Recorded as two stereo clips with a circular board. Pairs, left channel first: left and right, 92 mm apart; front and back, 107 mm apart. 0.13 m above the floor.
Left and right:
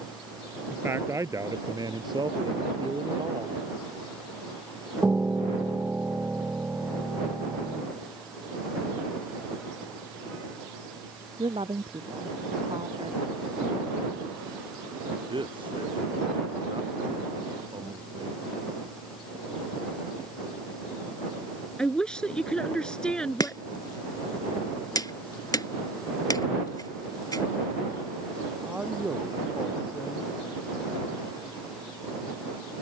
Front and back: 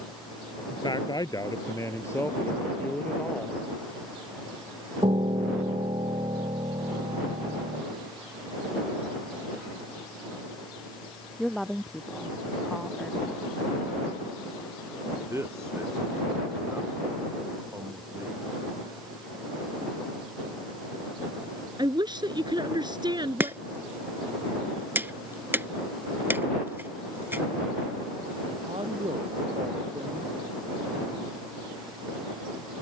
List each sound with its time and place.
0.7 s a man speaking: 30° right; by 3.6 s 80° right
5.0 s a piano: 160° right
11.4 s a woman speaking: 90° right
15.3 s a man speaking: 115° right
21.8 s a woman speaking: 170° left
23.4 s chopping: 115° left
28.6 s a man speaking: 165° right